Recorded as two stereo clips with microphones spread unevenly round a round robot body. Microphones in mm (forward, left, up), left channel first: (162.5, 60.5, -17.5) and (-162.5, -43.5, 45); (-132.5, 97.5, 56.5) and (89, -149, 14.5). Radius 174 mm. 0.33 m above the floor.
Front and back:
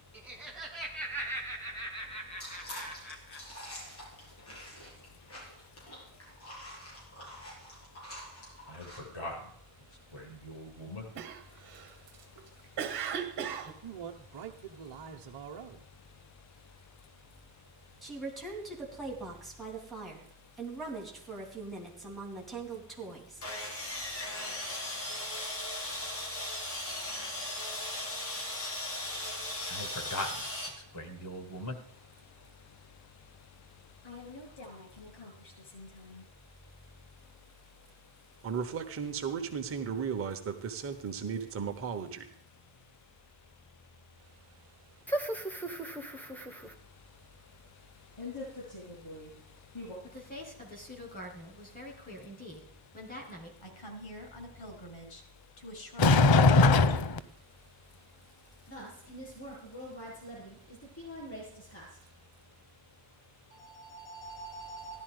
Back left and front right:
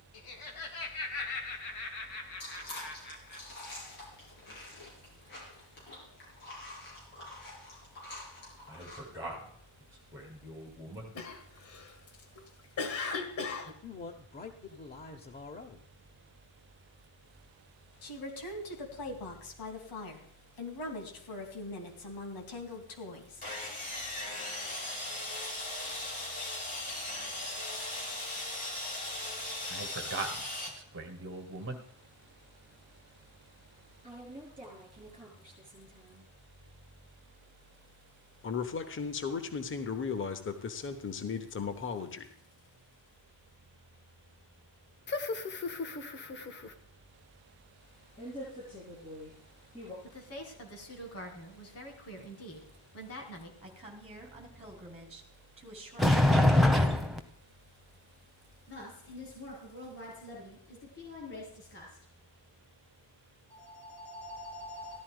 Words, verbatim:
I forgot, explained the old woman. We want bright little lives of our own. She returned to the playbox by the fire and rummaged for a few minutes among the tangled toys. I had forgotten, explained the old woman. I have no doubt I can accomplish this in time. On reflection, Sir Richmond seemed to realize that this sentence needed some apology. Indefatigably, he walked. But the face of the pseudo-gardener was very queer indeed, when that night I come here on a pilgrimage to a shrine. Thus, in his work of worldwide celebrity, is the feline race discussed.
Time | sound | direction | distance
0.1 | laughter | 110° left | 3.5 m
2.4 | chewing | 70° left | 5.5 m
8.7 | a man speaking | 35° left | 6 m
11.2 | a cough | 165° left | 1.9 m
13.8 | a man speaking | 165° right | 1.1 m
18.0 | a woman speaking | 105° left | 3.5 m
23.4 | sawing | 60° left | 3.5 m
29.7 | a man speaking | straight ahead | 2.0 m
34.0 | a woman speaking | 25° left | 7 m
38.4 | a man speaking | 165° left | 1.2 m
45.1 | laughter | 85° left | 1.3 m
48.2 | a woman speaking | 55° left | 7 m
50.0 | a woman speaking | 80° left | 3.5 m
53.6 | a woman speaking | 20° left | 3.5 m
56.0 | a sliding door | 40° left | 0.7 m
58.7 | a woman speaking | 70° left | 6 m
63.5 | a phone ringing | 55° left | 3.5 m